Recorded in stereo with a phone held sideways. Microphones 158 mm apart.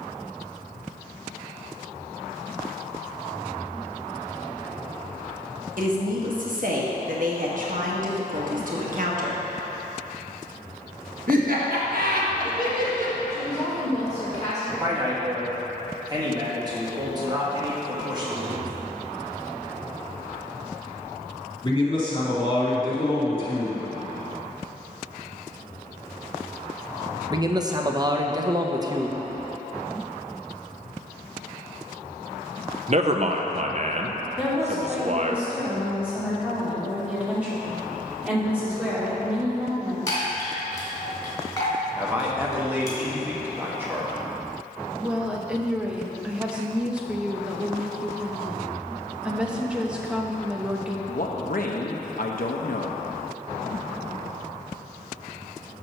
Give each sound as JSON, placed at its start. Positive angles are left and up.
{"t": 5.8, "sound": "a woman speaking", "side_deg": -60, "distance_m": 1.4}
{"t": 11.3, "sound": "laughter", "side_deg": -65, "distance_m": 1.6}
{"t": 13.3, "sound": "a woman speaking", "side_deg": 25, "distance_m": 2.0}
{"t": 14.8, "sound": "a man speaking", "side_deg": -25, "distance_m": 1.7}
{"t": 21.6, "sound": "a man speaking", "side_deg": 35, "distance_m": 2.5}
{"t": 27.3, "sound": "a man speaking", "side_deg": -25, "distance_m": 0.6}
{"t": 32.9, "sound": "a man speaking", "side_deg": -45, "distance_m": 0.6}
{"t": 34.4, "sound": "a woman speaking", "side_deg": -10, "distance_m": 2.5}
{"t": 40.1, "sound": "a chime", "side_deg": 20, "distance_m": 2.5}
{"t": 42.0, "sound": "a man speaking", "side_deg": -10, "distance_m": 1.3}
{"t": 45.0, "sound": "a woman speaking", "side_deg": -5, "distance_m": 0.9}
{"t": 51.1, "sound": "a man speaking", "side_deg": 60, "distance_m": 0.9}